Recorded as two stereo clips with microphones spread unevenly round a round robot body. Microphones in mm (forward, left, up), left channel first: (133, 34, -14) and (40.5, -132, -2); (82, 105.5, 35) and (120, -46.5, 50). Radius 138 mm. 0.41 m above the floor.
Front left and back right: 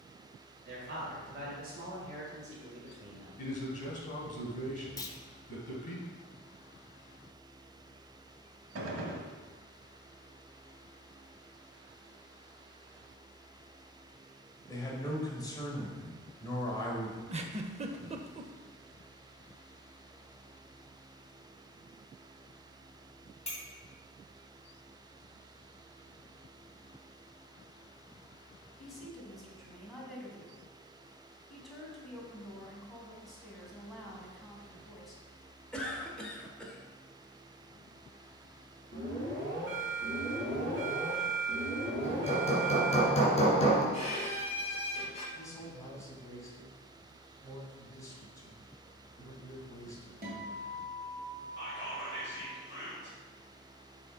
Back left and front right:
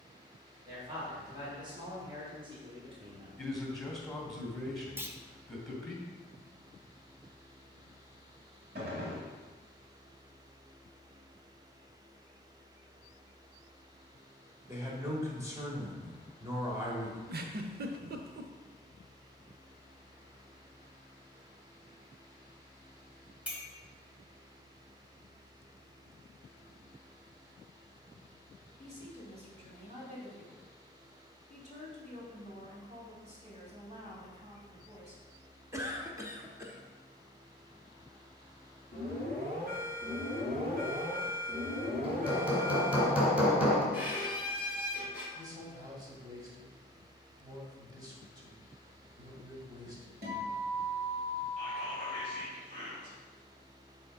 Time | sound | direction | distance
0.7 | a man speaking | 145° right | 1.9 m
3.4 | a man speaking | 15° left | 2.5 m
5.0 | a clunk | straight ahead | 0.8 m
8.8 | a gunshot | 120° right | 0.9 m
14.7 | a man speaking | 5° right | 1.6 m
17.3 | a giggle | 60° right | 0.7 m
23.5 | a clink | 10° left | 2.0 m
28.8 | a woman speaking | 30° right | 2.5 m
35.7 | a cough | 15° right | 1.3 m
38.9 | an alarm | 105° right | 3 m
42.0 | hammering | 5° left | 2 m
43.9 | a violin | 5° left | 3 m
45.4 | a man speaking | 10° right | 2.5 m
50.2 | a guitar | 85° right | 2.5 m
51.6 | whispering | 50° right | 2 m